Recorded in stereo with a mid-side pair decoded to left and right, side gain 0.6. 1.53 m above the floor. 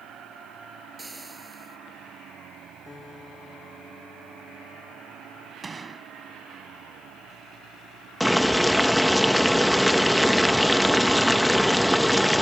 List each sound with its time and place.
1.0 s frying: 15° right
2.9 s a piano: 20° left
5.6 s a gunshot: 25° right
8.2 s boiling: straight ahead